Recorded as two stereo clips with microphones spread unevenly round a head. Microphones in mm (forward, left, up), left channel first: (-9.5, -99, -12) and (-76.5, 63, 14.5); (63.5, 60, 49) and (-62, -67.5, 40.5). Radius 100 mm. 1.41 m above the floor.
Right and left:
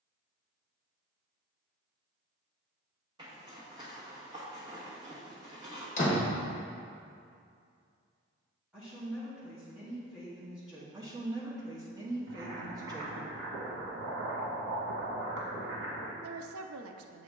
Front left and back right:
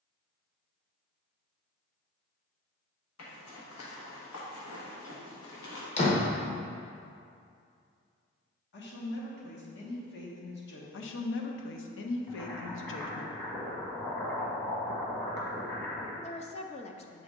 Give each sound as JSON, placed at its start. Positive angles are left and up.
{"t": 3.2, "sound": "a zipper", "azimuth_deg": 45, "distance_m": 1.1}
{"t": 6.0, "sound": "a door slam", "azimuth_deg": -10, "distance_m": 0.9}
{"t": 8.7, "sound": "a woman speaking", "azimuth_deg": 25, "distance_m": 1.1}
{"t": 10.9, "sound": "a woman speaking", "azimuth_deg": 35, "distance_m": 0.7}
{"t": 12.3, "sound": "boiling", "azimuth_deg": 115, "distance_m": 1.4}
{"t": 16.2, "sound": "a woman speaking", "azimuth_deg": 105, "distance_m": 0.5}